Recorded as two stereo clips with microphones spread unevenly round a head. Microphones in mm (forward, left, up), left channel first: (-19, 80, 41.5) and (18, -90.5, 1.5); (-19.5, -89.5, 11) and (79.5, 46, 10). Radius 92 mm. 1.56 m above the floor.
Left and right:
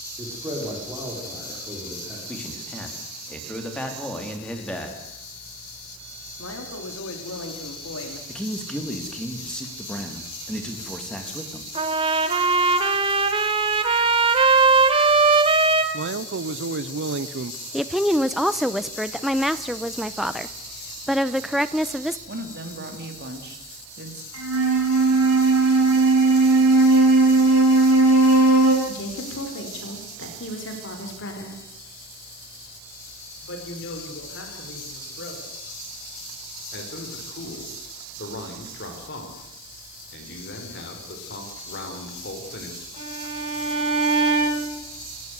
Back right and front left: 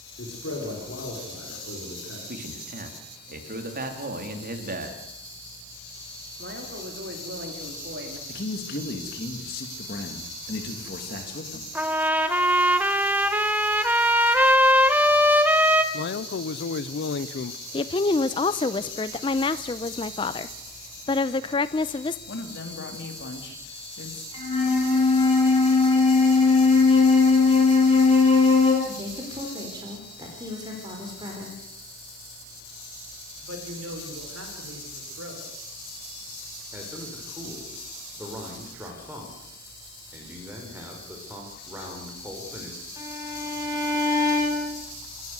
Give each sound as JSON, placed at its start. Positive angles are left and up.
{"t": 0.2, "sound": "a man speaking", "azimuth_deg": -155, "distance_m": 5.5}
{"t": 2.3, "sound": "a man speaking", "azimuth_deg": 20, "distance_m": 3.5}
{"t": 6.4, "sound": "a man speaking", "azimuth_deg": 95, "distance_m": 4.0}
{"t": 8.3, "sound": "a man speaking", "azimuth_deg": -170, "distance_m": 3.0}
{"t": 11.8, "sound": "a trumpet", "azimuth_deg": -15, "distance_m": 1.3}
{"t": 15.9, "sound": "a man speaking", "azimuth_deg": -105, "distance_m": 0.7}
{"t": 17.7, "sound": "a woman speaking", "azimuth_deg": 180, "distance_m": 0.6}
{"t": 22.3, "sound": "a woman speaking", "azimuth_deg": -110, "distance_m": 3.5}
{"t": 24.3, "sound": "a flute", "azimuth_deg": -70, "distance_m": 4.5}
{"t": 28.9, "sound": "a woman speaking", "azimuth_deg": 125, "distance_m": 4.5}
{"t": 33.4, "sound": "a woman speaking", "azimuth_deg": 75, "distance_m": 5.5}
{"t": 36.7, "sound": "a man speaking", "azimuth_deg": 135, "distance_m": 5.0}
{"t": 43.0, "sound": "a violin", "azimuth_deg": -15, "distance_m": 7.0}